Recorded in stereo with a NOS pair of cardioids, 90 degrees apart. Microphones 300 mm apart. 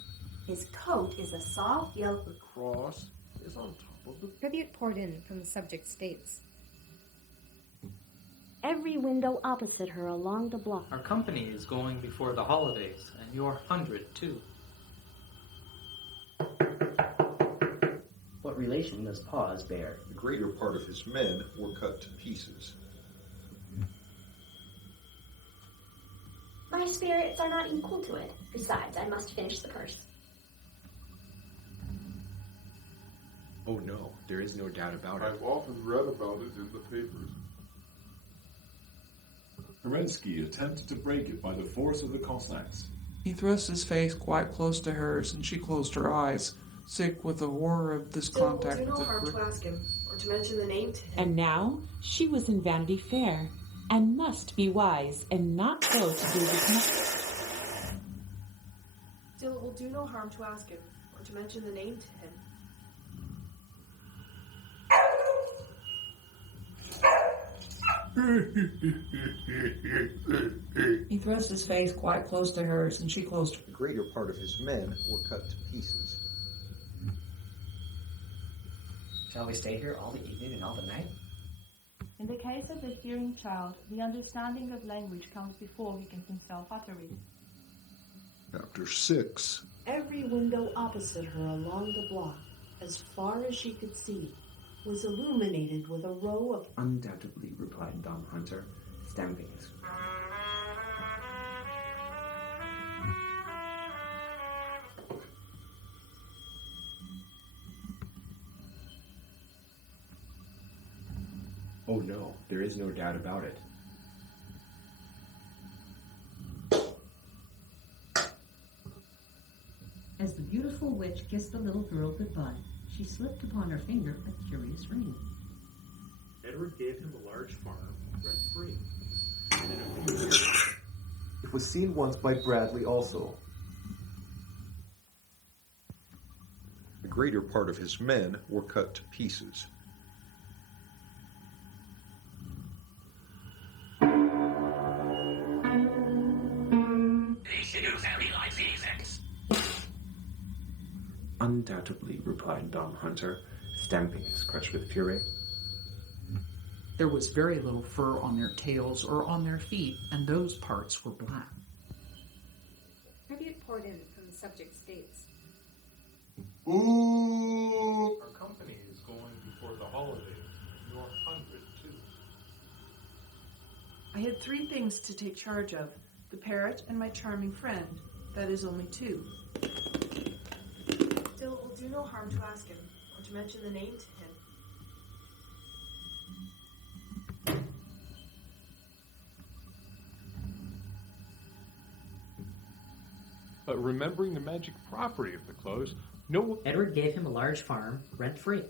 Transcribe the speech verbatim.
His coat is a soft yellow. The cross is on top of the... Tribute poured in from the subject states. Every window opposite her along the block. Our company is going before the holidays, and your hundred, too. What relation does Pause bear? The greater part of his men were cut to pieces. My spirits are not equal to it. Besides, I must finish the purse. Oh no, there is no doubt about it. I've often read about it in the papers. Kerensky attempted to break it by the force of the Cossacks. He thrust his face quite close to hers, and she closed her eyes, sick with the horror of this Still, contact. It was no harm to ask him, or to mention the name to him. And now, she was in Vanity Fair, and must be wise, and not go to do this. Still, it will do no harm to ask him, or to mention the name to him. He thrust his face quite close to hers, and she closed her. The greater part of his men were cut to pieces. Shall we stay here all the evening and all the night? In the case of the hearing child, the understanding of language comes before he can himself utter it. Chapter six. Every window opposite her along the block, as far as she could see, was illuminated with a row of... Undoubtedly, replied Dom Hunter, stamping his... Oh no, there is no doubt about it. As the beautiful witch kissed the little girl goodbye, she slipped upon her finger a curious ring. Edward gave him a large farm, rent-free. It was seen once by Bradley also. The greater part of his men were cut to pieces. Undoubtedly, replied Dom Hunter, stamping his crutch with fury. There was very little fur on their tails or on their feet, and those parts were black. Tribute poured in from the subject states. Ooh! Our company is going before the holidays. Your hundred, too. I had three things to take charge of. The parrot and my charming friend. That is only two. Still, it will do no harm to ask him, or to mention the name to him. But remembering the magic property of the clothes, no... Edward gave him a large farm, rent-free.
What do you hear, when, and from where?
0.5 s a woman speaking: 65° right, 1.5 m; by 2.2 s 40° right, 2.0 m
2.3 s a man speaking: 55° left, 0.6 m
4.4 s a woman speaking: 25° right, 0.5 m
8.6 s a woman speaking: 5° right, 0.5 m
10.9 s a man speaking: 55° left, 1.0 m
16.4 s knocking: 35° right, 0.6 m
18.4 s a man speaking: 5° right, 0.9 m
20.1 s a man speaking: 70° right, 1.4 m
26.7 s a woman speaking: 50° right, 3 m
33.7 s a man speaking: 45° right, 0.8 m
35.2 s a man speaking: 50° right, 1.9 m
39.8 s a man speaking: 30° right, 2 m
43.2 s a woman speaking: straight ahead, 0.8 m
48.3 s a woman speaking: 45° right, 2.5 m
51.2 s a woman speaking: 20° right, 0.6 m
55.8 s a splash: 35° right, 1.7 m
59.4 s a woman speaking: 65° right, 2.5 m
64.9 s a dog barking: 30° right, 2 m
68.2 s laughter: 45° right, 0.6 m
71.1 s a woman speaking: 20° right, 1.6 m
73.7 s a man speaking: 15° right, 0.7 m
79.3 s a man speaking: 30° right, 1.9 m
82.2 s a woman speaking: 5° left, 1.3 m
88.5 s a man speaking: 65° left, 0.6 m
89.9 s a woman speaking: 25° right, 1.5 m
96.8 s a man speaking: 40° left, 0.8 m
99.8 s a trumpet: 45° right, 3.5 m
105.0 s a squeak: 50° right, 1.1 m
111.9 s a man speaking: 25° right, 1.0 m
116.7 s a clap: 45° right, 1.2 m
120.2 s a woman speaking: 60° left, 1.5 m
126.4 s a man speaking: 35° right, 2.5 m
129.5 s cutlery clinking: 20° left, 1.1 m
131.4 s a man speaking: 10° right, 1.1 m
137.0 s a man speaking: 55° right, 0.5 m
144.0 s a piano: 65° right, 0.6 m
147.4 s whispering: 30° right, 0.8 m
149.5 s a snare drum: 65° left, 0.9 m
151.4 s a man speaking: 40° right, 1.0 m
157.0 s a woman speaking: 50° right, 0.7 m
163.3 s a woman speaking: 45° left, 1.1 m
166.7 s a shout: 10° right, 1.5 m
168.2 s a man speaking: 60° right, 2.5 m
174.1 s a woman speaking: 55° right, 1.1 m
179.6 s chewing: 70° right, 0.6 m
181.4 s a woman speaking: 45° right, 3.5 m
187.5 s a sliding door: 50° right, 3 m
193.7 s a man speaking: 5° left, 0.5 m
196.7 s a man speaking: 60° left, 0.8 m